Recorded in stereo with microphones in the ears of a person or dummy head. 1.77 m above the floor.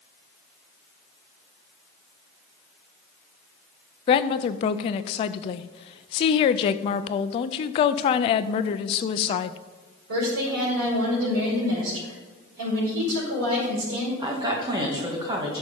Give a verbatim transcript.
Grandmother broke in excitedly. See here, Jake Marpole, don't you go trying to add murder to suicide. First they had and I wanted to marry the minister. And when he took a wife and stand, I've got plans for the cottage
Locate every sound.
4.1 s a woman speaking: 35° left (ahead or behind), 0.5 m
10.1 s a woman speaking: 80° right, 5 m
14.2 s a woman speaking: 20° right (ahead or behind), 2 m